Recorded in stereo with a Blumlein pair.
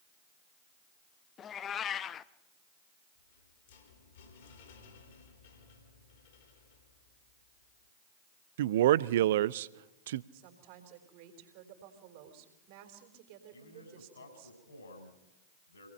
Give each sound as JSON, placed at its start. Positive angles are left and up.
{"t": 1.4, "sound": "a cat meowing", "azimuth_deg": 25, "distance_m": 0.7}
{"t": 3.1, "sound": "a rattle", "azimuth_deg": 55, "distance_m": 4.0}
{"t": 8.6, "sound": "a man speaking", "azimuth_deg": -55, "distance_m": 0.6}
{"t": 10.3, "sound": "a woman speaking", "azimuth_deg": -50, "distance_m": 4.0}
{"t": 13.5, "sound": "a man speaking", "azimuth_deg": 70, "distance_m": 6.5}